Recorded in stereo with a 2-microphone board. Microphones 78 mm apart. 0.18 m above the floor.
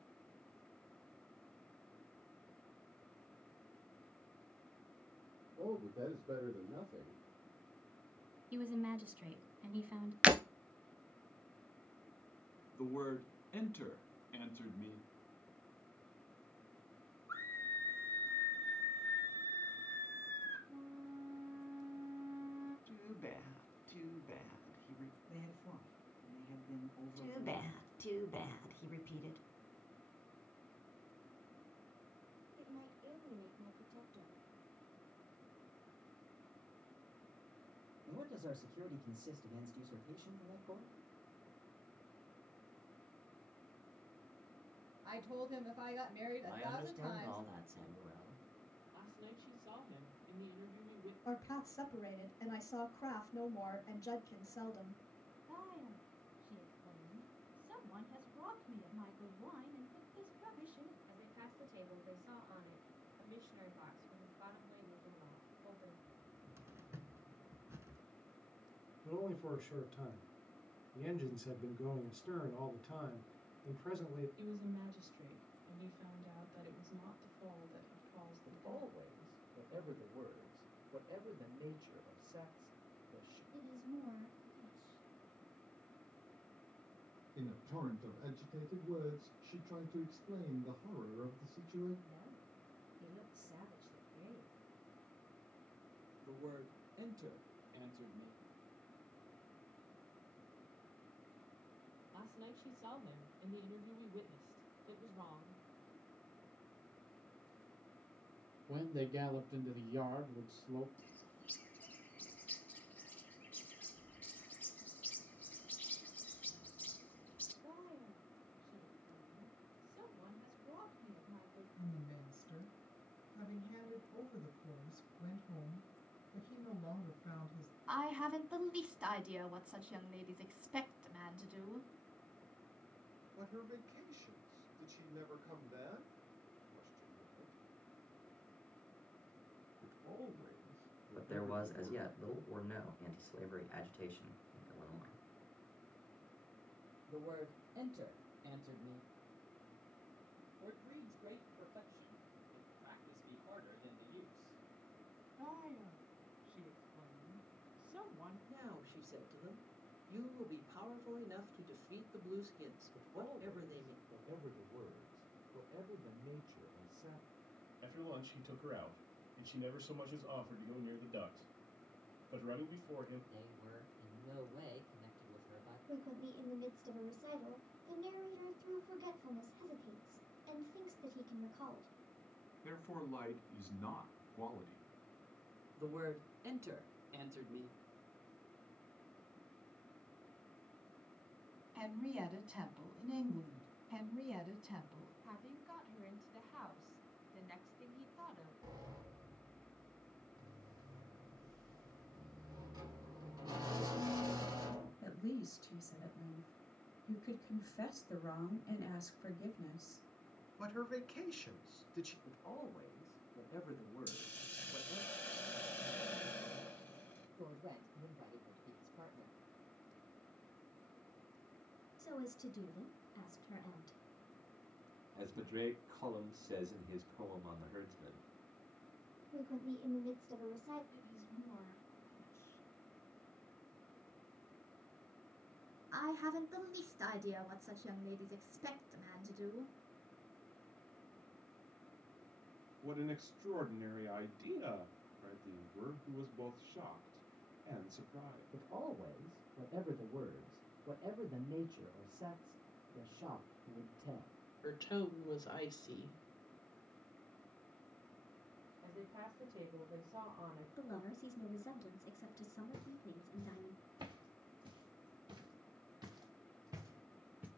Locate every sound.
5.6 s a man speaking: 60° right (ahead or behind), 2.5 m
8.5 s a woman speaking: 25° right (ahead or behind), 1.0 m
10.2 s breaking glass: 20° right (ahead or behind), 1.2 m
12.8 s a man speaking: 30° left (ahead or behind), 1.4 m
17.3 s a scream: 35° left (ahead or behind), 1.7 m
20.7 s a flute: 35° right (ahead or behind), 1.7 m
22.9 s a woman speaking: 25° left (ahead or behind), 1.1 m
25.3 s a man speaking: 25° left (ahead or behind), 1.6 m
27.2 s a woman speaking: 30° left (ahead or behind), 1.3 m
32.6 s a woman speaking: 60° right (ahead or behind), 2.5 m
38.1 s a man speaking: 75° right (ahead or behind), 5.5 m
45.0 s a woman speaking: 60° right (ahead or behind), 3 m
46.4 s a man speaking: 35° right (ahead or behind), 1.3 m
48.9 s a woman speaking: 70° right (ahead or behind), 3 m
51.2 s a woman speaking: 50° left (ahead or behind), 2.5 m
55.5 s a woman speaking: 20° right (ahead or behind), 1.4 m
61.1 s a woman speaking: 60° right (ahead or behind), 3 m
66.1 s a cupboard door: 35° right (ahead or behind), 0.7 m
69.0 s a man speaking: 10° left (ahead or behind), 1.8 m
74.4 s a woman speaking: 65° right (ahead or behind), 3.5 m
78.5 s a man speaking: 70° right (ahead or behind), 2.5 m
83.5 s a woman speaking: 60° right (ahead or behind), 3 m
87.3 s a man speaking: 60° right (ahead or behind), 3.5 m
92.0 s a woman speaking: 65° right (ahead or behind), 3.5 m
96.2 s a man speaking: 55° right (ahead or behind), 4 m
102.1 s a woman speaking: 70° right (ahead or behind), 4.5 m
108.7 s a man speaking: 65° right (ahead or behind), 3.5 m
111.0 s a bird: 20° left (ahead or behind), 0.9 m
117.6 s a woman speaking: 65° right (ahead or behind), 3 m
121.8 s a woman speaking: 55° left (ahead or behind), 2.5 m
127.9 s a woman speaking: 15° right (ahead or behind), 1.2 m
133.4 s a man speaking: 55° right (ahead or behind), 2.5 m
139.8 s a man speaking: 40° right (ahead or behind), 2.5 m
141.2 s a man speaking: 25° left (ahead or behind), 2 m
147.1 s a man speaking: 60° right (ahead or behind), 3.5 m
150.6 s a man speaking: 60° right (ahead or behind), 3 m
155.4 s a woman speaking: 15° right (ahead or behind), 1.1 m
158.5 s a woman speaking: 45° right (ahead or behind), 2 m
162.9 s a man speaking: 70° right (ahead or behind), 4 m
167.8 s a man speaking: 65° right (ahead or behind), 3.5 m
173.3 s a man speaking: 75° right (ahead or behind), 5.5 m
175.9 s a woman speaking: 70° right (ahead or behind), 4.5 m
182.6 s a man speaking: 25° left (ahead or behind), 1.6 m
185.8 s a man speaking: 40° right (ahead or behind), 1.6 m
191.8 s a woman speaking: 15° right (ahead or behind), 1.5 m
193.9 s a woman speaking: 10° right (ahead or behind), 1.0 m
195.2 s a woman speaking: centre (ahead or behind), 1.3 m
198.6 s a sliding door: 65° right (ahead or behind), 3 m
205.0 s a woman speaking: 45° left (ahead or behind), 2.5 m
210.6 s a man speaking: 5° left (ahead or behind), 1.6 m
212.2 s a man speaking: 45° left (ahead or behind), 1.5 m
214.1 s a hiss: 25° left (ahead or behind), 2.0 m
217.4 s a woman speaking: 70° right (ahead or behind), 5 m
222.0 s a woman speaking: 55° left (ahead or behind), 1.9 m
225.2 s a man speaking: 60° right (ahead or behind), 3.5 m
229.3 s a woman speaking: 65° right (ahead or behind), 3.5 m
230.9 s a woman speaking: 35° left (ahead or behind), 1.6 m
235.9 s a woman speaking: 45° right (ahead or behind), 2.5 m
242.8 s a man speaking: 65° right (ahead or behind), 3 m
248.5 s a man speaking: 70° right (ahead or behind), 3.5 m
254.6 s a woman speaking: 60° left (ahead or behind), 2 m
258.8 s a woman speaking: 70° right (ahead or behind), 4 m
260.8 s a woman speaking: 50° left (ahead or behind), 2 m
262.7 s footsteps: 80° right, 4 m; by 267.5 s 20° right (ahead or behind), 1.2 m